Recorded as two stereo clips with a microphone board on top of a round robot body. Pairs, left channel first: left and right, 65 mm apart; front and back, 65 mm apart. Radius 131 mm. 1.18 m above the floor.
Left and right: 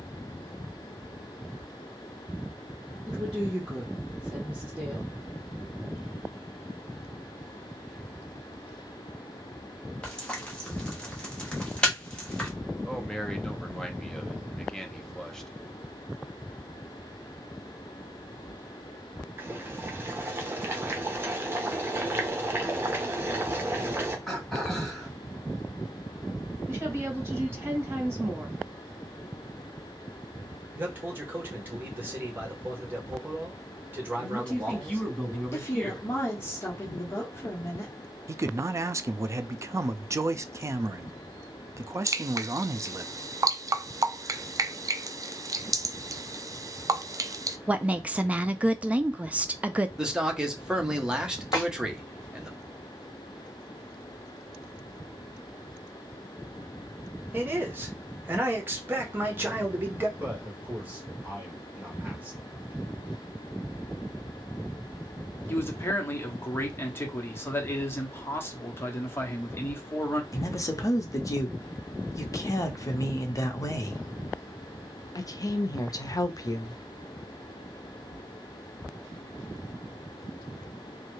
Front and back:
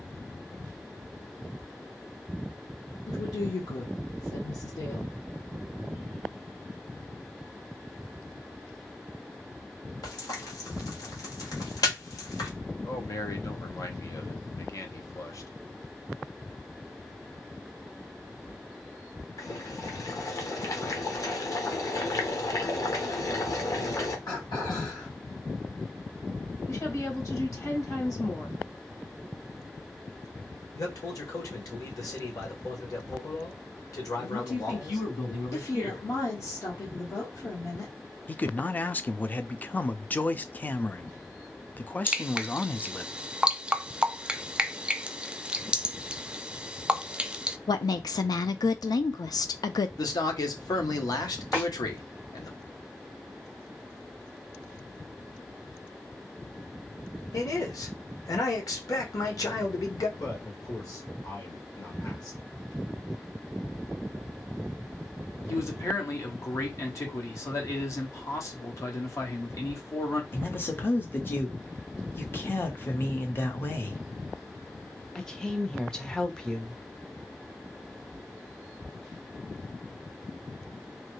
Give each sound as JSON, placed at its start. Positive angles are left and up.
{"t": 3.1, "sound": "a woman speaking", "azimuth_deg": -15, "distance_m": 1.1}
{"t": 10.0, "sound": "frying", "azimuth_deg": 15, "distance_m": 1.3}
{"t": 12.8, "sound": "a man speaking", "azimuth_deg": 10, "distance_m": 0.9}
{"t": 19.4, "sound": "boiling", "azimuth_deg": -35, "distance_m": 1.0}
{"t": 24.3, "sound": "throat clearing", "azimuth_deg": 0, "distance_m": 2.5}
{"t": 26.7, "sound": "a woman speaking", "azimuth_deg": -35, "distance_m": 1.7}
{"t": 30.8, "sound": "a man speaking", "azimuth_deg": -30, "distance_m": 1.4}
{"t": 34.2, "sound": "a man speaking", "azimuth_deg": 10, "distance_m": 2.0}
{"t": 35.5, "sound": "a woman speaking", "azimuth_deg": 40, "distance_m": 1.2}
{"t": 38.3, "sound": "a man speaking", "azimuth_deg": -60, "distance_m": 0.6}
{"t": 42.1, "sound": "dripping", "azimuth_deg": -105, "distance_m": 0.5}
{"t": 47.7, "sound": "a woman speaking", "azimuth_deg": -20, "distance_m": 0.5}
{"t": 50.0, "sound": "a man speaking", "azimuth_deg": -10, "distance_m": 1.0}
{"t": 51.5, "sound": "a snare drum", "azimuth_deg": 65, "distance_m": 1.4}
{"t": 57.3, "sound": "a man speaking", "azimuth_deg": -30, "distance_m": 1.1}
{"t": 60.2, "sound": "a man speaking", "azimuth_deg": -25, "distance_m": 1.7}
{"t": 65.5, "sound": "a man speaking", "azimuth_deg": 35, "distance_m": 1.2}
{"t": 70.3, "sound": "a man speaking", "azimuth_deg": 55, "distance_m": 1.0}
{"t": 75.2, "sound": "a woman speaking", "azimuth_deg": 75, "distance_m": 0.7}